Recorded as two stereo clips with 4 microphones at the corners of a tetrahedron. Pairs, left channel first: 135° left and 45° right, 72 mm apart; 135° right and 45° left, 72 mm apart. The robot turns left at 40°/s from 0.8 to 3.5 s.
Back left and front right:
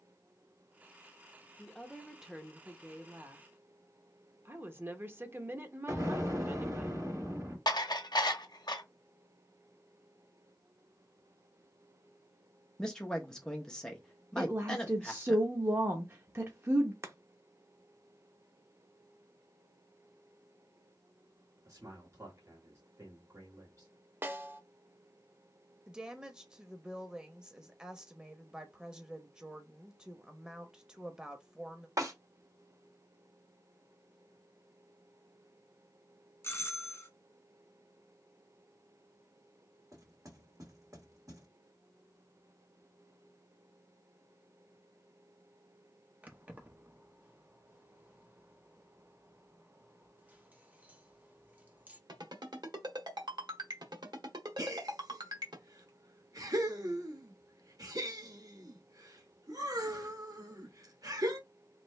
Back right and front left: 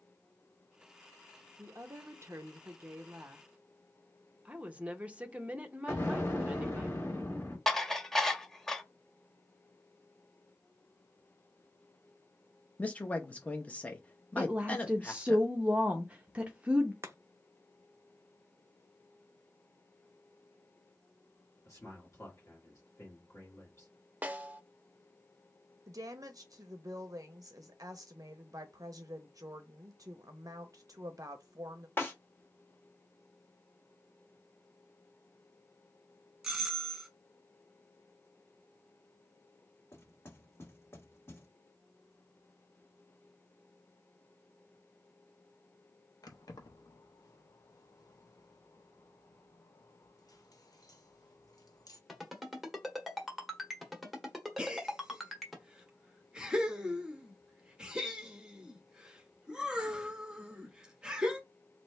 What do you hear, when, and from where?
1.6 s a woman speaking: 60° left, 0.6 m; by 6.9 s 15° right, 0.6 m
5.9 s an explosion: 85° right, 2.0 m
7.7 s dishes clattering: 140° left, 0.8 m
12.8 s a man speaking: 160° right, 0.6 m
14.4 s a woman speaking: 20° right, 0.6 m
17.0 s chopping: straight ahead, 0.6 m
21.6 s a man speaking: 85° right, 1.6 m
24.2 s a snare drum: 5° right, 0.5 m
25.9 s a woman speaking: 30° left, 0.6 m
32.0 s a snare drum: 80° right, 2.5 m
36.4 s a doorbell: 125° left, 1.7 m
39.9 s knocking: 80° right, 1.7 m
46.2 s keys jangling: 110° right, 0.9 m
52.1 s a ringtone: 40° right, 1.3 m
54.6 s a gasp: 30° right, 1.0 m